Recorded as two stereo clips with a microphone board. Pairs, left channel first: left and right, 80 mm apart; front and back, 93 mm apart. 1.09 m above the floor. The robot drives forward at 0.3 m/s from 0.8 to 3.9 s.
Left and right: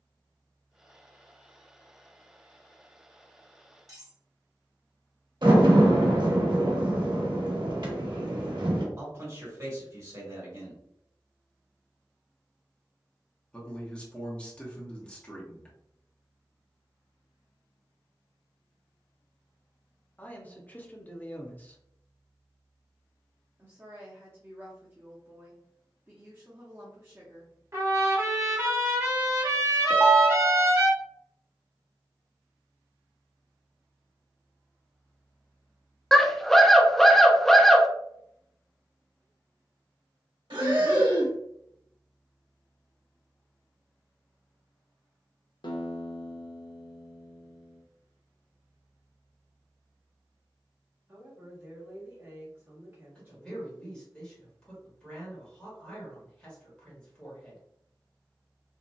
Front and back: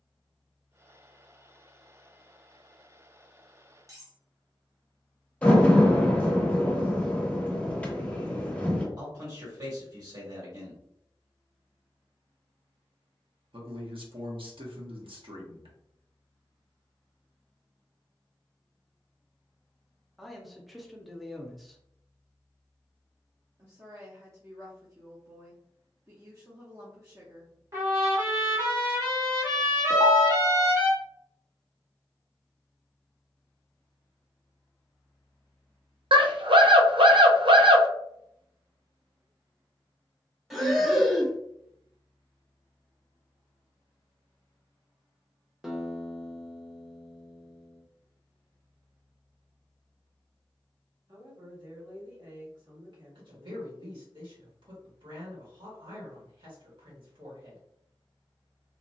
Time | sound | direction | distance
3.9 | cutlery clinking | 130° right | 0.9 m
5.4 | a door slam | 75° right | 0.8 m
9.0 | a man speaking | 140° right | 1.6 m
13.5 | a man speaking | 165° left | 1.0 m
20.2 | a man speaking | 90° left | 0.6 m
23.6 | a woman speaking | 140° right | 0.7 m
27.7 | a trumpet | 135° right | 1.0 m
29.9 | a ringtone | 165° right | 1.4 m
36.1 | a scream | 175° left | 0.6 m
40.5 | breathing | 90° right | 1.2 m
45.6 | a guitar | 95° left | 0.6 m
51.1 | a woman speaking | 150° right | 1.7 m
53.1 | a woman speaking | 165° left | 1.4 m